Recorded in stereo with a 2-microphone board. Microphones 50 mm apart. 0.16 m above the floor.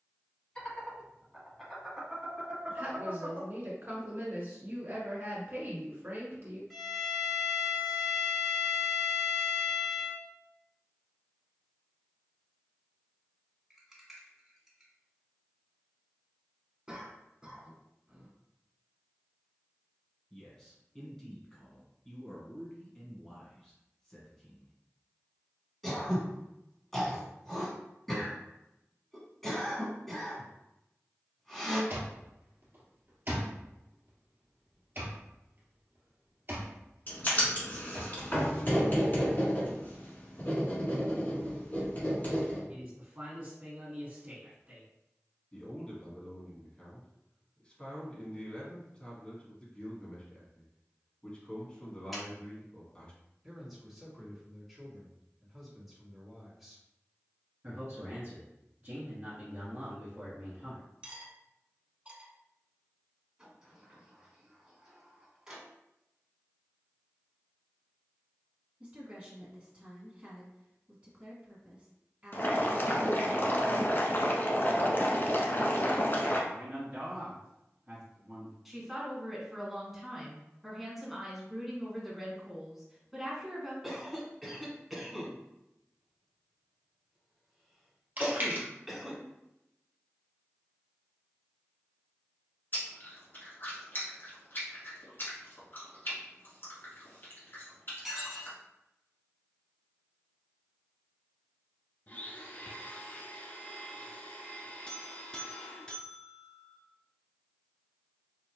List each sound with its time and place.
0.6 s laughter: 20° left (ahead or behind), 1.6 m; by 3.6 s 30° right (ahead or behind), 1.8 m
2.7 s a woman speaking: 45° right (ahead or behind), 1.4 m
6.7 s a violin: centre (ahead or behind), 1.7 m
13.7 s a rattle: 5° right (ahead or behind), 1.8 m
16.9 s a cough: 15° right (ahead or behind), 1.2 m
20.3 s a man speaking: 15° left (ahead or behind), 1.2 m
25.8 s throat clearing: 5° left (ahead or behind), 1.6 m
31.9 s an alarm clock: 40° right (ahead or behind), 1.5 m
37.1 s writing: 40° left (ahead or behind), 1.9 m
42.7 s a man speaking: 30° right (ahead or behind), 1.3 m
45.5 s a man speaking: 20° left (ahead or behind), 1.4 m
52.1 s a finger snap: centre (ahead or behind), 1.9 m
53.4 s a man speaking: 5° right (ahead or behind), 1.8 m
57.6 s a man speaking: 25° right (ahead or behind), 1.6 m
61.0 s cutlery clinking: 25° right (ahead or behind), 0.7 m
63.4 s a sliding door: 15° right (ahead or behind), 1.6 m
68.8 s a woman speaking: 25° right (ahead or behind), 1.5 m
72.3 s boiling: 45° left (ahead or behind), 0.6 m
76.5 s a man speaking: 25° right (ahead or behind), 1.5 m
78.7 s a woman speaking: 5° right (ahead or behind), 1.4 m
83.8 s a cough: centre (ahead or behind), 1.1 m
88.2 s chewing: 35° right (ahead or behind), 1.5 m
92.7 s chewing: 45° left (ahead or behind), 1.6 m
98.0 s dishes clattering: 5° right (ahead or behind), 0.9 m
102.1 s a blender: 35° left (ahead or behind), 0.6 m
104.9 s a buzzer: 20° left (ahead or behind), 0.8 m